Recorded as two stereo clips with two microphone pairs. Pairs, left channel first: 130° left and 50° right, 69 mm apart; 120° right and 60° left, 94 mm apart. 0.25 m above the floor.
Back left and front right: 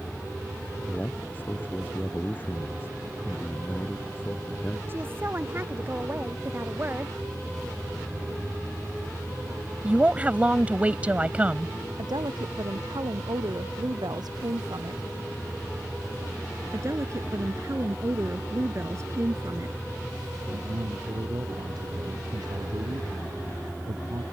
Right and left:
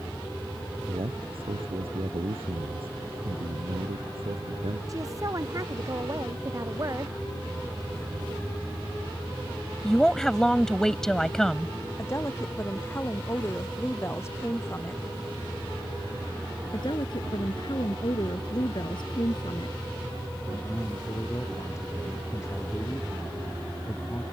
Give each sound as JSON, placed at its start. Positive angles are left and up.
{"t": 0.9, "sound": "a man speaking", "azimuth_deg": 70}
{"t": 4.9, "sound": "a woman speaking", "azimuth_deg": 10}
{"t": 9.8, "sound": "a woman speaking", "azimuth_deg": -45}
{"t": 12.0, "sound": "a woman speaking", "azimuth_deg": -55}
{"t": 16.7, "sound": "a woman speaking", "azimuth_deg": -90}
{"t": 20.5, "sound": "a man speaking", "azimuth_deg": -55}